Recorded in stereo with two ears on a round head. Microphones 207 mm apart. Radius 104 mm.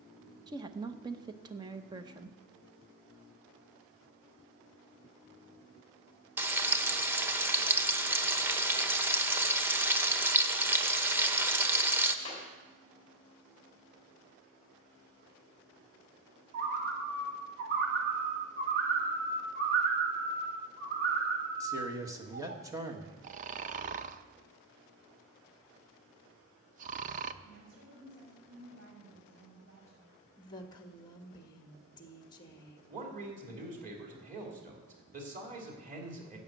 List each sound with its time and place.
0.5 s a woman speaking: 20° right (ahead or behind), 0.8 m
6.4 s frying: 10° right (ahead or behind), 0.7 m
12.2 s a clap: 25° left (ahead or behind), 2.5 m
16.5 s a bird: 45° right (ahead or behind), 1.9 m
21.6 s a man speaking: 15° right (ahead or behind), 1.4 m
23.2 s snoring: 35° right (ahead or behind), 0.5 m
27.4 s a woman speaking: 75° right (ahead or behind), 6.5 m
30.4 s a woman speaking: 20° left (ahead or behind), 1.3 m
32.9 s a man speaking: 35° right (ahead or behind), 3 m